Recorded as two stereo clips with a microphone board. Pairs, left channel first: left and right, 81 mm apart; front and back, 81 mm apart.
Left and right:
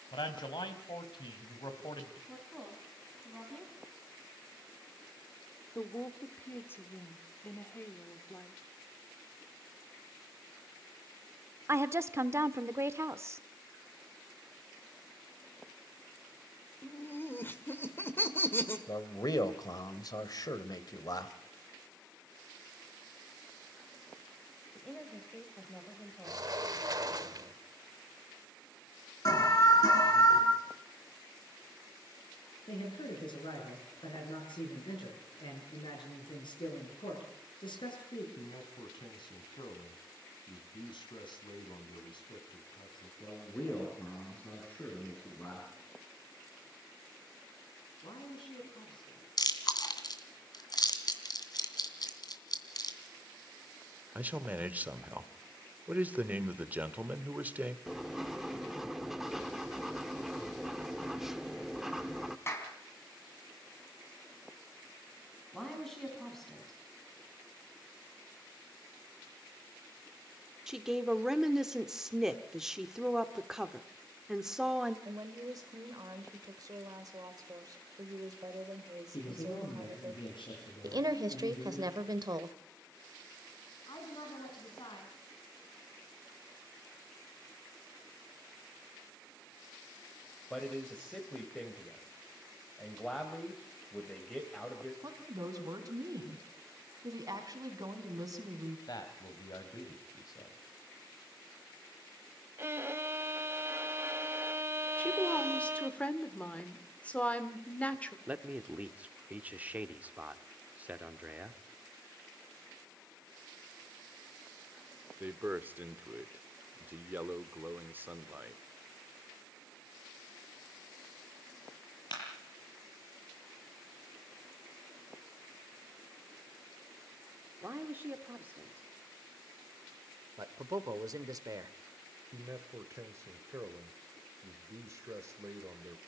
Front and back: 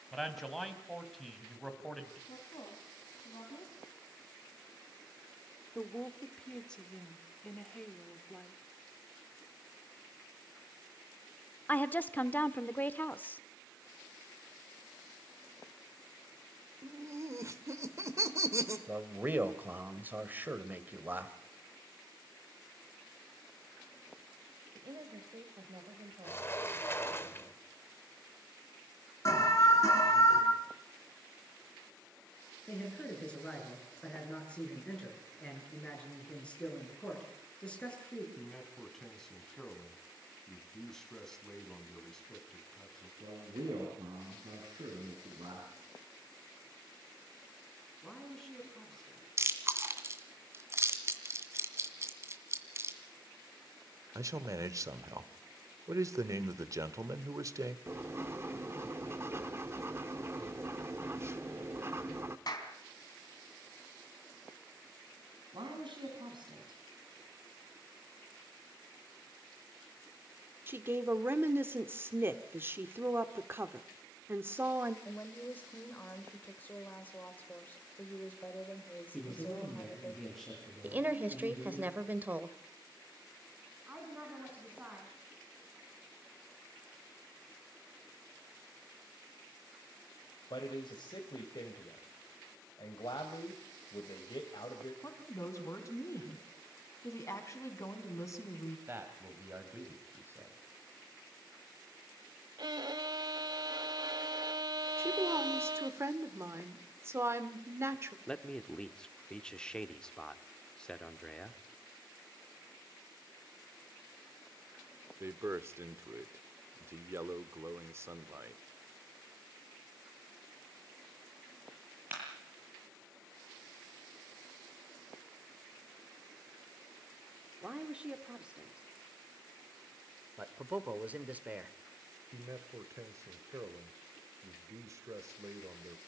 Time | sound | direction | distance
0.1 | a man speaking | 90° left | 3 m
2.3 | a woman speaking | 10° left | 4 m
5.8 | a woman speaking | 70° left | 1.3 m
11.7 | a woman speaking | 55° right | 1.0 m
16.8 | laughter | 145° left | 1.9 m
18.9 | a man speaking | 115° left | 2.0 m
24.8 | a woman speaking | 170° left | 2.5 m
26.2 | a sliding door | 55° right | 0.8 m
29.2 | an alarm | 50° left | 9 m
32.7 | a man speaking | 75° left | 7.5 m
38.4 | a man speaking | 85° left | 3.5 m
43.2 | a man speaking | 160° left | 5.5 m
48.0 | a woman speaking | 85° left | 6.5 m
49.4 | chewing | 125° left | 2 m
54.1 | a man speaking | 155° right | 1.3 m
57.9 | writing | 175° right | 1.0 m
62.5 | a clap | 35° left | 3.5 m
65.5 | a woman speaking | 175° left | 5 m
70.7 | a woman speaking | 170° right | 1.4 m
75.0 | a woman speaking | 65° right | 1.7 m
79.1 | a man speaking | 90° left | 9 m
80.8 | a woman speaking | 115° right | 1.4 m
83.9 | a woman speaking | 110° left | 5 m
90.5 | a man speaking | 15° left | 3 m
95.0 | a woman speaking | 50° right | 4 m
98.9 | a man speaking | 120° left | 2.5 m
102.6 | a violin | 150° right | 0.8 m
105.0 | a woman speaking | 150° left | 1.6 m
108.3 | a man speaking | 60° right | 1.0 m
115.2 | a man speaking | 145° right | 0.9 m
122.1 | a clap | 115° left | 9 m
127.6 | a woman speaking | 120° right | 1.4 m
130.4 | a man speaking | 115° right | 1.1 m
132.3 | a man speaking | 135° right | 1.5 m